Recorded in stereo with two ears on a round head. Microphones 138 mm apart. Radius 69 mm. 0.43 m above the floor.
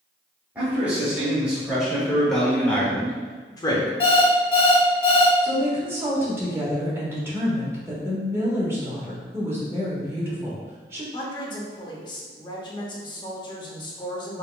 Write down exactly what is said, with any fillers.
After assisting in the suppression of the rebellion in Ireland, Drake. So they consulted together and determined that the miller's daughter, who was very beautiful, should. Hundreds of police, regiments of soldiers, and scores of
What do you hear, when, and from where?
0.6 s a man speaking: 10° right (ahead or behind), 1.8 m; by 3.9 s 30° left (ahead or behind), 0.9 m
4.0 s an alarm clock: 40° left (ahead or behind), 1.2 m
5.4 s a woman speaking: 15° right (ahead or behind), 1.3 m
11.1 s a woman speaking: 30° left (ahead or behind), 0.8 m